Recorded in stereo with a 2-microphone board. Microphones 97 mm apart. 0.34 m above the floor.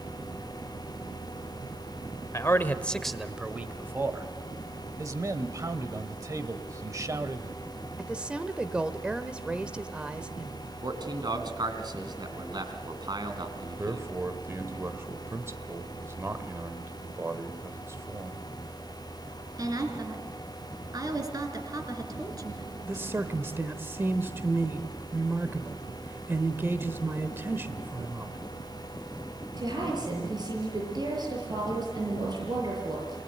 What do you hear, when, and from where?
2.3 s a man speaking: 30° left (ahead or behind), 1.1 m; by 4.3 s 30° right (ahead or behind), 1.6 m
5.0 s a man speaking: 35° right (ahead or behind), 1.2 m
8.0 s a woman speaking: 10° right (ahead or behind), 0.9 m
10.8 s a man speaking: 45° right (ahead or behind), 3 m
13.8 s a man speaking: 30° right (ahead or behind), 1.5 m
19.6 s a woman speaking: 40° right (ahead or behind), 3.5 m
22.9 s a man speaking: 25° right (ahead or behind), 1.0 m
29.6 s a woman speaking: 45° right (ahead or behind), 6.5 m